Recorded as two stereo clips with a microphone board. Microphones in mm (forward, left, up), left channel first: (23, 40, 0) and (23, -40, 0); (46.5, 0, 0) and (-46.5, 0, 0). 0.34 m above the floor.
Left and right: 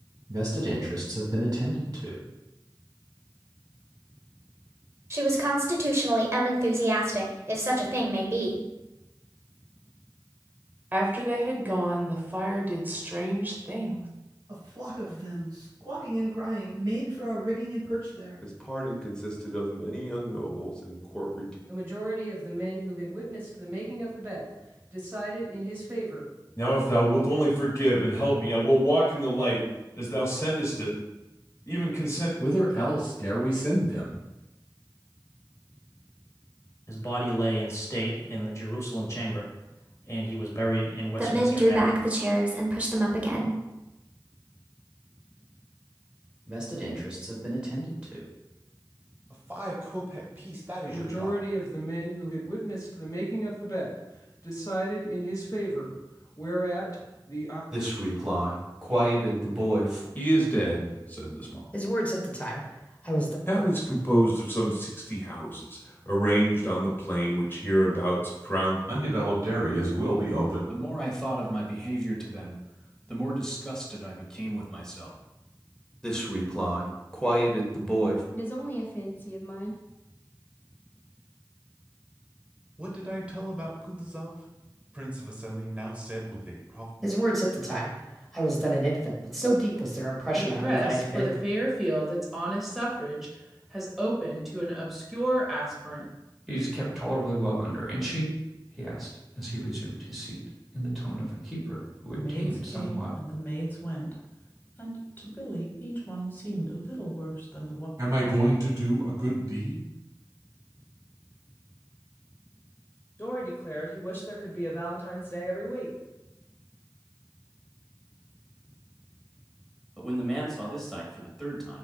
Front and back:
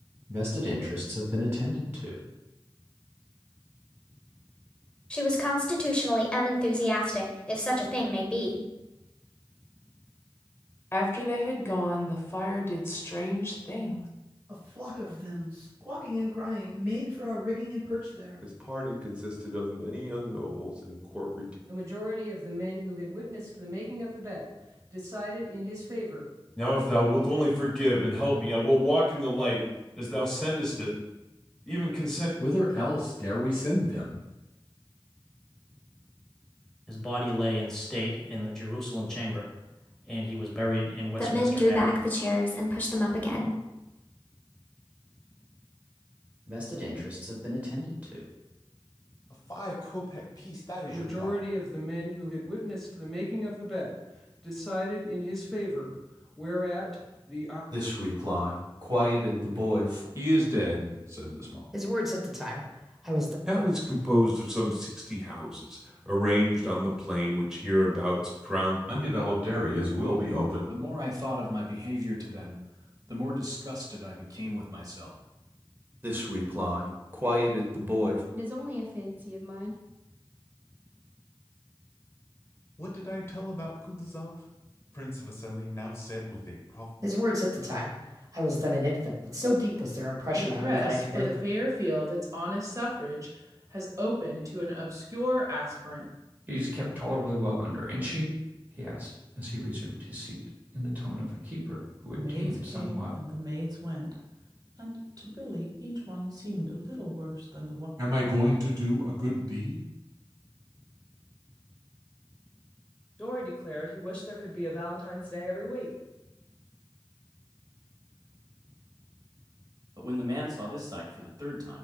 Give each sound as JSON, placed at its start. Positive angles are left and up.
{"t": 0.3, "sound": "a man speaking", "azimuth_deg": -120, "distance_m": 2.0}
{"t": 5.1, "sound": "a woman speaking", "azimuth_deg": -70, "distance_m": 0.9}
{"t": 10.9, "sound": "a woman speaking", "azimuth_deg": -40, "distance_m": 0.9}
{"t": 14.5, "sound": "a man speaking", "azimuth_deg": -120, "distance_m": 1.8}
{"t": 18.4, "sound": "a man speaking", "azimuth_deg": 135, "distance_m": 0.9}
{"t": 21.7, "sound": "a woman speaking", "azimuth_deg": -145, "distance_m": 1.9}
{"t": 26.6, "sound": "a man speaking", "azimuth_deg": 80, "distance_m": 1.8}
{"t": 32.4, "sound": "a man speaking", "azimuth_deg": 45, "distance_m": 1.7}
{"t": 36.9, "sound": "a man speaking", "azimuth_deg": 85, "distance_m": 1.3}
{"t": 41.2, "sound": "a woman speaking", "azimuth_deg": -40, "distance_m": 0.9}
{"t": 46.5, "sound": "a man speaking", "azimuth_deg": -145, "distance_m": 1.3}
{"t": 49.3, "sound": "a man speaking", "azimuth_deg": -20, "distance_m": 1.0}
{"t": 50.9, "sound": "a woman speaking", "azimuth_deg": 85, "distance_m": 1.5}
{"t": 57.7, "sound": "a man speaking", "azimuth_deg": -170, "distance_m": 2.0}
{"t": 60.1, "sound": "a man speaking", "azimuth_deg": 145, "distance_m": 1.2}
{"t": 61.7, "sound": "a man speaking", "azimuth_deg": 100, "distance_m": 0.8}
{"t": 63.5, "sound": "a man speaking", "azimuth_deg": 100, "distance_m": 1.4}
{"t": 68.9, "sound": "a man speaking", "azimuth_deg": -115, "distance_m": 1.4}
{"t": 70.7, "sound": "a man speaking", "azimuth_deg": 170, "distance_m": 1.2}
{"t": 76.0, "sound": "a man speaking", "azimuth_deg": 155, "distance_m": 0.9}
{"t": 78.3, "sound": "a woman speaking", "azimuth_deg": 130, "distance_m": 1.0}
{"t": 82.8, "sound": "a man speaking", "azimuth_deg": -25, "distance_m": 1.0}
{"t": 87.0, "sound": "a man speaking", "azimuth_deg": 180, "distance_m": 1.4}
{"t": 90.4, "sound": "a woman speaking", "azimuth_deg": -175, "distance_m": 1.2}
{"t": 96.5, "sound": "a man speaking", "azimuth_deg": 180, "distance_m": 1.5}
{"t": 102.1, "sound": "a woman speaking", "azimuth_deg": 150, "distance_m": 1.4}
{"t": 108.0, "sound": "a man speaking", "azimuth_deg": -135, "distance_m": 2.0}
{"t": 113.2, "sound": "a woman speaking", "azimuth_deg": 65, "distance_m": 0.9}
{"t": 120.0, "sound": "a man speaking", "azimuth_deg": 175, "distance_m": 1.3}